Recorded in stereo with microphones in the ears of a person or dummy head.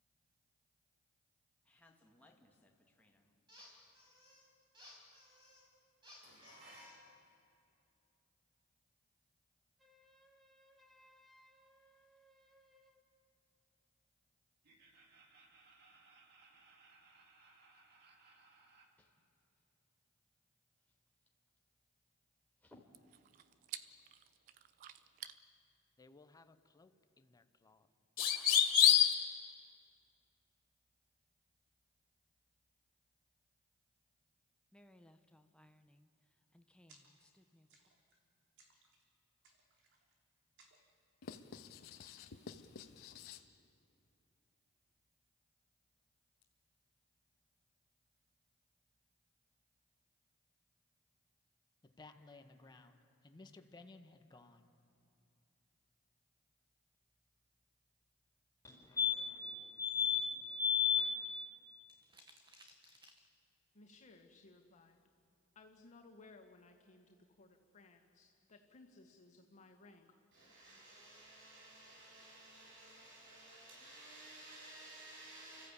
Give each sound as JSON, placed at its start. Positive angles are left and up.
{"t": 1.6, "sound": "a woman speaking", "side_deg": 5, "distance_m": 2.5}
{"t": 3.5, "sound": "a squeak", "side_deg": -30, "distance_m": 4.5}
{"t": 6.2, "sound": "dishes clattering", "side_deg": -65, "distance_m": 5.5}
{"t": 9.8, "sound": "a flute", "side_deg": -5, "distance_m": 1.9}
{"t": 14.6, "sound": "laughter", "side_deg": -65, "distance_m": 4.0}
{"t": 19.0, "sound": "a whoosh", "side_deg": 5, "distance_m": 3.0}
{"t": 22.9, "sound": "chewing", "side_deg": -55, "distance_m": 0.7}
{"t": 26.0, "sound": "a man speaking", "side_deg": 15, "distance_m": 0.9}
{"t": 28.2, "sound": "a siren", "side_deg": 45, "distance_m": 3.5}
{"t": 34.7, "sound": "a woman speaking", "side_deg": 0, "distance_m": 0.8}
{"t": 36.9, "sound": "a splash", "side_deg": -75, "distance_m": 3.0}
{"t": 41.2, "sound": "writing", "side_deg": 45, "distance_m": 1.1}
{"t": 46.4, "sound": "a pop", "side_deg": 25, "distance_m": 1.6}
{"t": 51.8, "sound": "a man speaking", "side_deg": 20, "distance_m": 1.4}
{"t": 58.6, "sound": "a fire alarm", "side_deg": 10, "distance_m": 5.0}
{"t": 61.9, "sound": "crumpling", "side_deg": -30, "distance_m": 1.6}
{"t": 63.8, "sound": "a woman speaking", "side_deg": 35, "distance_m": 2.0}
{"t": 70.3, "sound": "a blender", "side_deg": -80, "distance_m": 7.5}